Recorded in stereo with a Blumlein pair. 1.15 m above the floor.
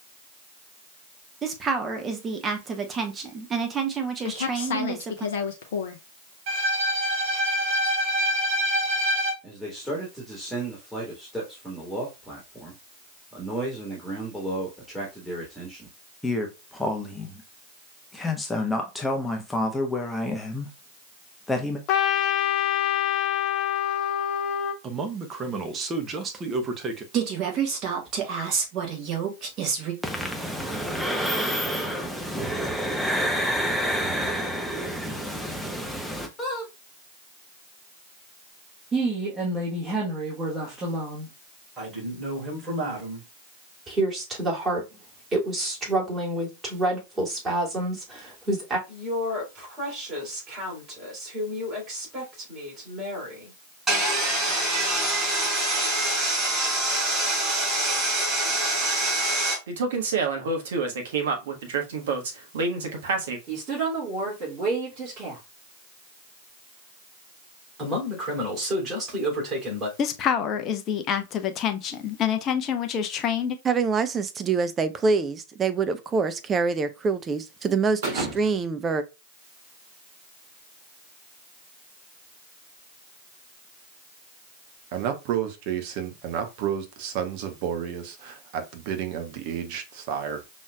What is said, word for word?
This power is the act of attention. An attention which is trained in discipline. Because I was poor. As they started to descend the flight of steps from the loft platform, a noise on the ground below attracted their attention. Here, Pauline, canst thou not tell my father where I am, that he may... Among the criminals so justly overtaken... Did you ever stop to ask what a yoke is re... He and Lady Henry were left alone. I didn't know him from Adam. Pierced to the heart, it was struggling with dreadful spasms, whose... Your precious countess, whom you expect me to marry. They took in sail and hove to as they came up with the drifting boats, laden to capacity. He stood on the wharf and waved his cap. Among the criminals so justly overtaken by... This power is the act of attention, an attention which is trained... Having license to do as they pleased, they would of course carry their cruelties to the most extreme ver... And up rose Jason, and up rose the sons of Boreas at the bidding of the aged sire.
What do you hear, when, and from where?
1.4 s a woman speaking: 20° right, 1.0 m
4.2 s a woman speaking: 60° left, 0.6 m
6.5 s a violin: 45° right, 3.5 m
9.4 s a man speaking: straight ahead, 1.7 m
16.2 s a man speaking: 10° left, 0.8 m
21.9 s a trumpet: 40° left, 0.6 m
24.8 s a man speaking: 25° right, 0.9 m
27.1 s a woman speaking: 35° right, 1.7 m
30.0 s breathing: straight ahead, 0.7 m
36.4 s a squeak: 20° left, 1.5 m
38.9 s a woman speaking: 20° right, 1.7 m
41.8 s a man speaking: 25° right, 3.5 m
43.9 s a woman speaking: 20° right, 2.5 m
48.9 s a woman speaking: 30° right, 3.5 m
53.9 s sawing: 20° right, 3.5 m
59.7 s a man speaking: 60° right, 1.3 m
63.5 s a woman speaking: 35° right, 3.5 m
67.8 s a man speaking: 25° right, 3.5 m
70.0 s a woman speaking: 30° left, 0.6 m
73.7 s a woman speaking: 20° right, 0.5 m
78.0 s a thud: 55° right, 1.5 m
84.9 s a man speaking: 45° right, 0.9 m